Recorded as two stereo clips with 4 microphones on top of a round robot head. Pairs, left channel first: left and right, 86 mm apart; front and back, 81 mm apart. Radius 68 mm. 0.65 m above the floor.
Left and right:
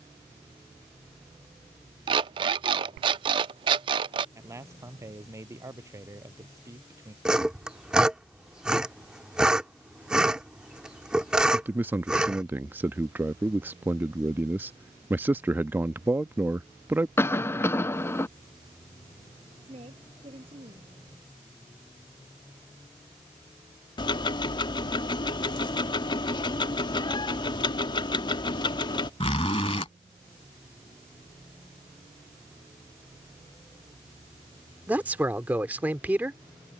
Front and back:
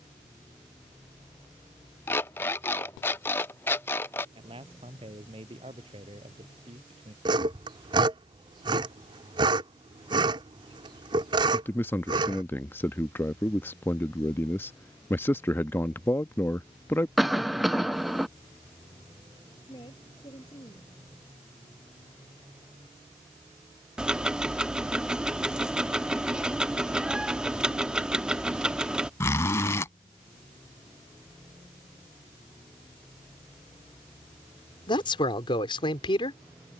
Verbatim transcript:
At last Pompey was made the arbitrator of the dispute between... The misunderstanding, said Hoopdriver with splendid readiness. My sister had gone to Bognor, but I... Meg, getting to you. That's where I'll go, exclaimed Peter.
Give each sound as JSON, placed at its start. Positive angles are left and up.
{"t": 2.1, "sound": "an alarm clock", "azimuth_deg": -65}
{"t": 4.3, "sound": "a man speaking", "azimuth_deg": -145}
{"t": 7.2, "sound": "sawing", "azimuth_deg": -170}
{"t": 11.5, "sound": "a man speaking", "azimuth_deg": -40}
{"t": 17.2, "sound": "a cough", "azimuth_deg": 90}
{"t": 19.6, "sound": "a woman speaking", "azimuth_deg": -55}
{"t": 24.0, "sound": "ticking", "azimuth_deg": 100}
{"t": 29.2, "sound": "a zipper", "azimuth_deg": 45}
{"t": 34.9, "sound": "a man speaking", "azimuth_deg": -15}